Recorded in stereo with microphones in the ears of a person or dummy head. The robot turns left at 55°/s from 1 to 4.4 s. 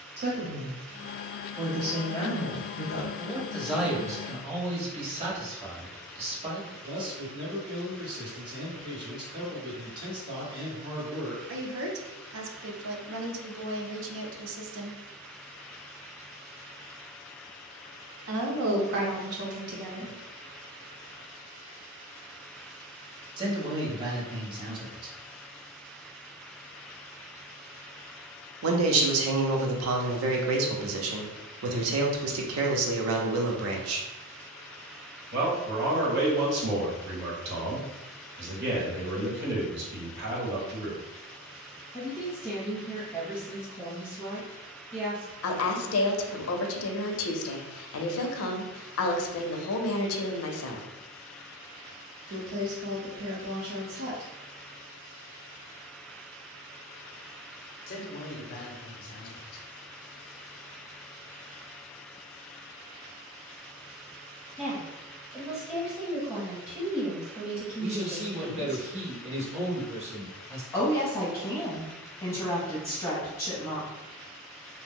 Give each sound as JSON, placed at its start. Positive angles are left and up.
{"t": 0.2, "sound": "a woman speaking", "azimuth_deg": -140, "distance_m": 0.8}
{"t": 3.2, "sound": "a man speaking", "azimuth_deg": 30, "distance_m": 1.3}
{"t": 6.8, "sound": "a man speaking", "side_deg": -25, "distance_m": 1.6}
{"t": 11.5, "sound": "a woman speaking", "side_deg": -70, "distance_m": 0.7}
{"t": 18.3, "sound": "a woman speaking", "side_deg": -60, "distance_m": 0.8}
{"t": 23.4, "sound": "a man speaking", "side_deg": -30, "distance_m": 0.9}
{"t": 28.6, "sound": "a man speaking", "side_deg": -70, "distance_m": 0.6}
{"t": 35.3, "sound": "a man speaking", "side_deg": -60, "distance_m": 1.5}
{"t": 41.9, "sound": "a woman speaking", "side_deg": -5, "distance_m": 1.5}
{"t": 45.4, "sound": "a woman speaking", "side_deg": 75, "distance_m": 0.6}
{"t": 52.3, "sound": "a woman speaking", "side_deg": -55, "distance_m": 0.8}
{"t": 57.9, "sound": "a man speaking", "side_deg": 50, "distance_m": 0.8}
{"t": 64.6, "sound": "a woman speaking", "side_deg": -5, "distance_m": 1.4}
{"t": 67.8, "sound": "a man speaking", "side_deg": -35, "distance_m": 1.7}
{"t": 70.7, "sound": "a woman speaking", "side_deg": 15, "distance_m": 0.7}